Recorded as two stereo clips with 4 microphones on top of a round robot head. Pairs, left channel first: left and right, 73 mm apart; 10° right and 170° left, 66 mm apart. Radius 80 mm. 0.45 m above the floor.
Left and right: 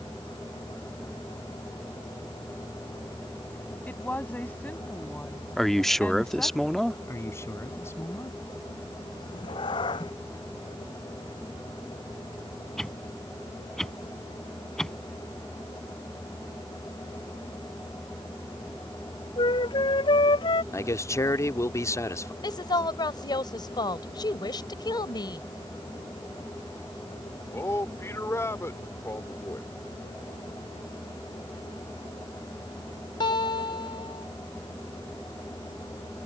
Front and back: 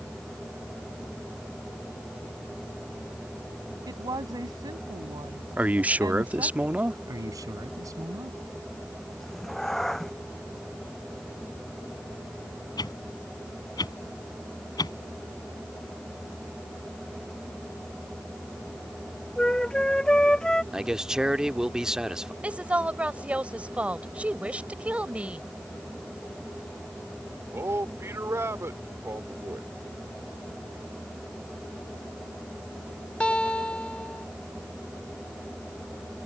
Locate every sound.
3.9 s a woman speaking: 155° left
5.6 s a man speaking: 170° left
7.1 s a man speaking: 140° left
9.2 s a cat meowing: 75° left
12.8 s a whoosh: 5° left
19.4 s a flute: 70° left
20.7 s a man speaking: 95° left
22.4 s a woman speaking: 100° left
27.5 s a man speaking: 135° left
33.2 s a guitar: 65° left